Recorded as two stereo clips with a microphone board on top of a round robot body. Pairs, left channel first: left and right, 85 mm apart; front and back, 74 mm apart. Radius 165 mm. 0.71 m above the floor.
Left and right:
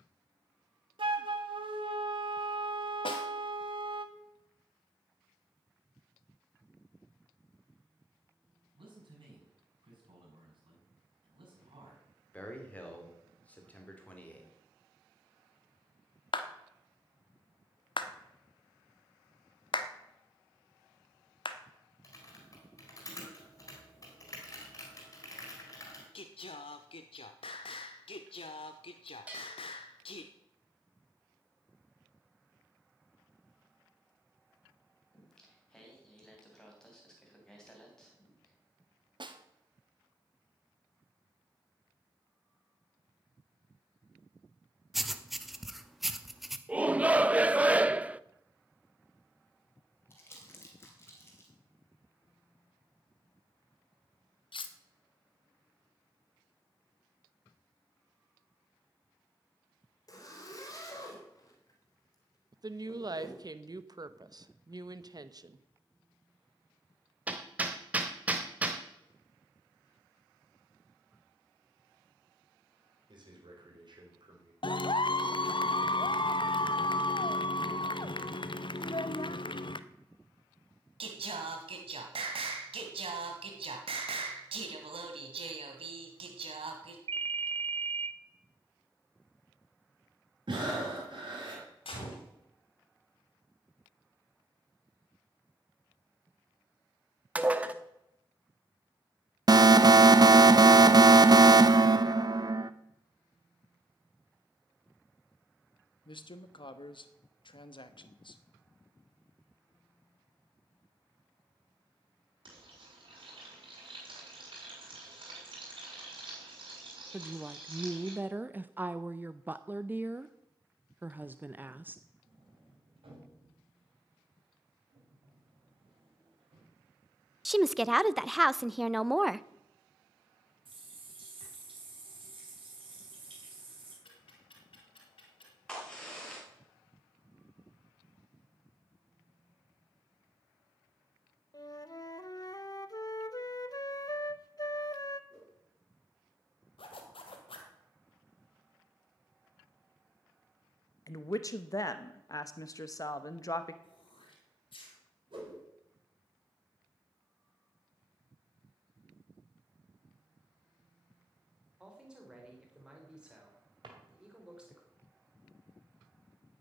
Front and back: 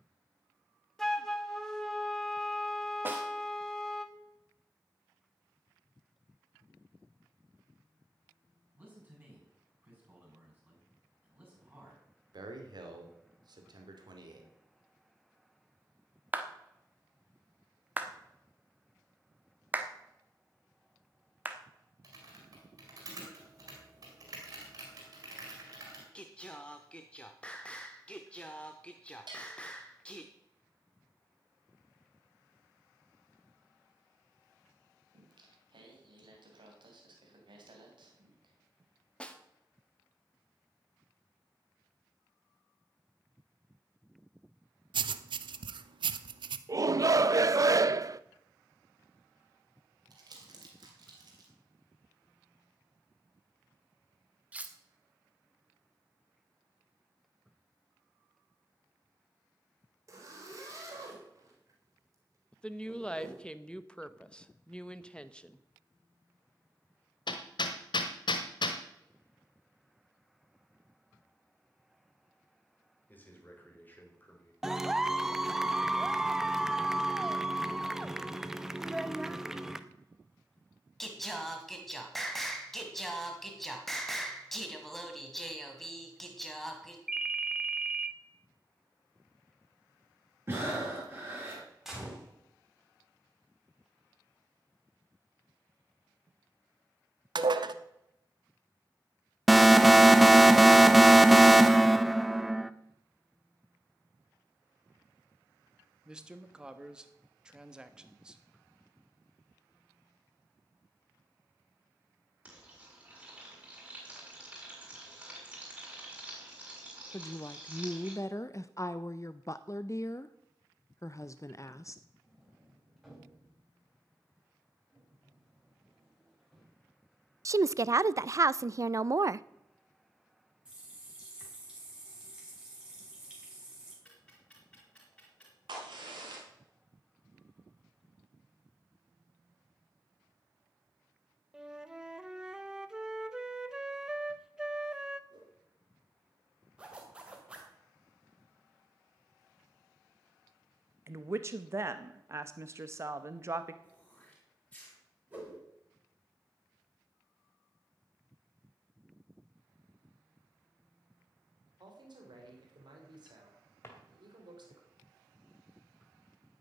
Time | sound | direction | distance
1.0 | a flute | 85° right | 1.6 m
3.0 | a snare drum | 115° left | 0.7 m
8.8 | a man speaking | 115° right | 6.5 m
12.3 | a man speaking | 165° left | 3 m
16.3 | a clap | 110° left | 1.3 m
22.0 | typing on a keyboard | 140° left | 4 m
26.1 | singing | 75° left | 0.5 m
29.3 | a bell | 165° right | 4.5 m
35.1 | singing | 175° left | 3 m
39.2 | a snare drum | 75° right | 1.5 m
44.9 | writing | straight behind | 0.6 m
46.7 | a shout | 160° right | 0.7 m
50.1 | crumpling | 155° left | 3.5 m
54.5 | cutlery clinking | 110° left | 1.1 m
60.1 | a zipper | 135° left | 4 m
62.5 | a woman speaking | 75° right | 1.2 m
67.3 | hammering | 15° right | 0.9 m
73.1 | a man speaking | 65° right | 4.5 m
74.6 | a clap | 95° left | 0.9 m
78.8 | a child speaking | 90° left | 1.0 m
81.0 | singing | 85° right | 1.6 m
87.1 | a ringtone | 95° right | 0.6 m
90.5 | breathing | 115° right | 6 m
91.8 | a gunshot | 95° left | 3.5 m
97.3 | dishes clattering | 165° right | 0.9 m
99.5 | an alarm | 90° right | 0.9 m
106.0 | a man speaking | 100° left | 1.3 m
112.5 | frying | 110° right | 7 m
117.1 | a woman speaking | 30° right | 0.7 m
122.2 | a sliding door | 95° right | 4.5 m
127.5 | a woman speaking | 175° right | 0.5 m
130.7 | a running tap | 105° right | 5 m
134.1 | ticking | 75° left | 4.5 m
135.7 | a crack | 170° left | 4.5 m
141.5 | a flute | 105° left | 1.0 m
145.3 | a whoosh | 170° left | 5 m
146.8 | a zipper | 105° left | 2 m
151.1 | a woman speaking | 135° left | 0.9 m
153.8 | throat clearing | 75° left | 4.5 m
155.3 | a whoosh | 110° right | 7 m
161.8 | a man speaking | 170° right | 3 m
163.8 | a drawer | 55° right | 2.5 m